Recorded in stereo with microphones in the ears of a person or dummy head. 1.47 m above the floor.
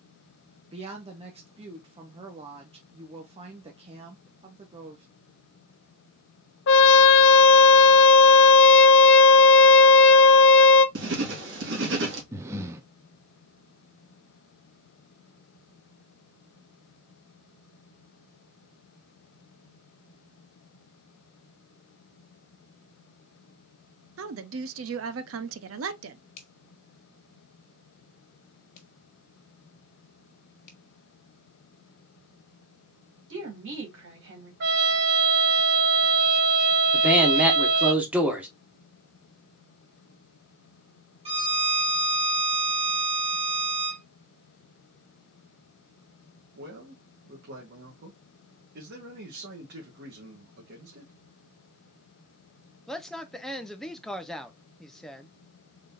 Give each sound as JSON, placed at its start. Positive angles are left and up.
{"t": 0.7, "sound": "a woman speaking", "side_deg": -35, "distance_m": 0.9}
{"t": 6.7, "sound": "a trumpet", "side_deg": 60, "distance_m": 0.7}
{"t": 10.9, "sound": "writing", "side_deg": -65, "distance_m": 1.8}
{"t": 12.3, "sound": "breathing", "side_deg": -15, "distance_m": 0.5}
{"t": 24.2, "sound": "a woman speaking", "side_deg": -75, "distance_m": 0.8}
{"t": 26.4, "sound": "a finger snap", "side_deg": 40, "distance_m": 1.5}
{"t": 33.3, "sound": "a woman speaking", "side_deg": -70, "distance_m": 2.5}
{"t": 34.6, "sound": "a trumpet", "side_deg": -55, "distance_m": 2.5}
{"t": 36.9, "sound": "a man speaking", "side_deg": -10, "distance_m": 1.3}
{"t": 41.2, "sound": "a violin", "side_deg": -35, "distance_m": 1.7}
{"t": 46.5, "sound": "a man speaking", "side_deg": -60, "distance_m": 1.4}
{"t": 52.9, "sound": "a man speaking", "side_deg": 0, "distance_m": 0.6}